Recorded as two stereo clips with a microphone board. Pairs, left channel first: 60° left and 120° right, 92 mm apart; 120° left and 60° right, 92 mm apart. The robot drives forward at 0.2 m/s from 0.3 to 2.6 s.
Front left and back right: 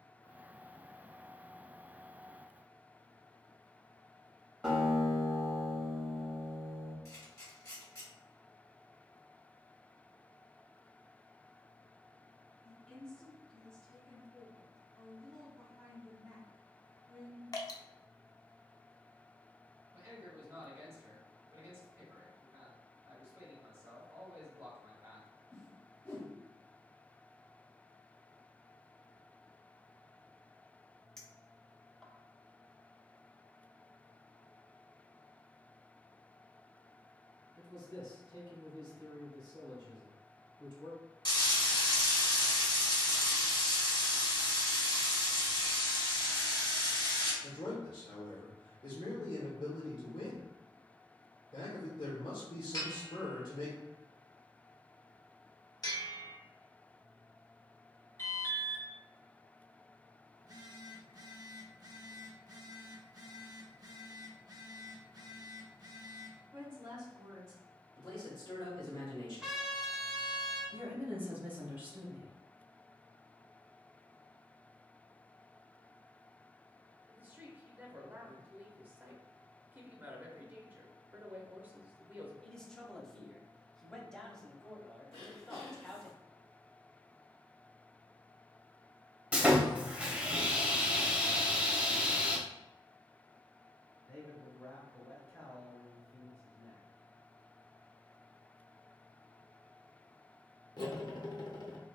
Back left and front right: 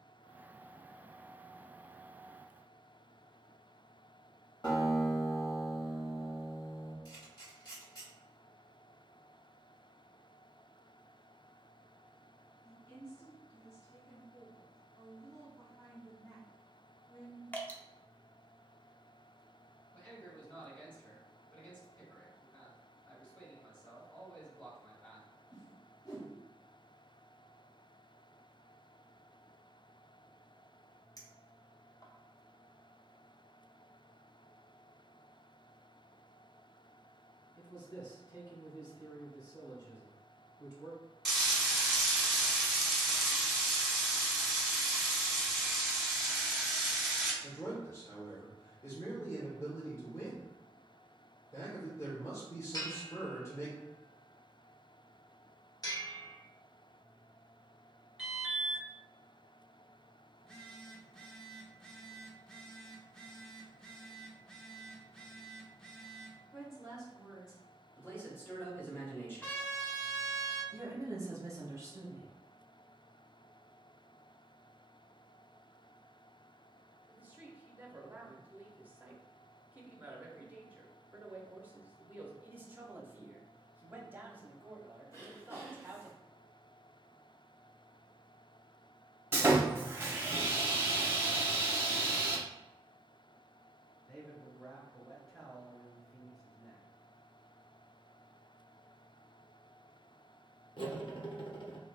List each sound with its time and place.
4.6 s a guitar: 160° left, 1.5 m
7.0 s a camera shutter: 105° left, 1.9 m
12.7 s a woman speaking: 130° left, 0.9 m
17.5 s dripping: 55° left, 0.5 m
19.9 s a man speaking: 170° right, 1.8 m
25.5 s a whoosh: 115° left, 0.9 m
31.2 s a clink: 140° left, 0.6 m
37.5 s a man speaking: 85° left, 2.0 m
41.2 s frying: 30° left, 0.9 m
47.4 s a man speaking: 70° left, 1.2 m
52.7 s a bell: 90° left, 0.9 m
58.2 s an alarm: 25° left, 1.3 m
60.4 s a phone buzzing: 160° right, 0.6 m
66.5 s a woman speaking: 175° right, 1.4 m
68.0 s a man speaking: 60° left, 1.7 m
69.4 s a trumpet: 165° left, 1.3 m
70.7 s a woman speaking: 65° right, 0.7 m
77.1 s a woman speaking: 95° right, 0.7 m
82.4 s a man speaking: 15° right, 0.7 m
85.1 s throat clearing: 65° left, 1.2 m
89.3 s sawing: 65° right, 0.7 m
94.1 s a man speaking: 30° left, 0.8 m
100.8 s cutlery clinking: 100° left, 0.7 m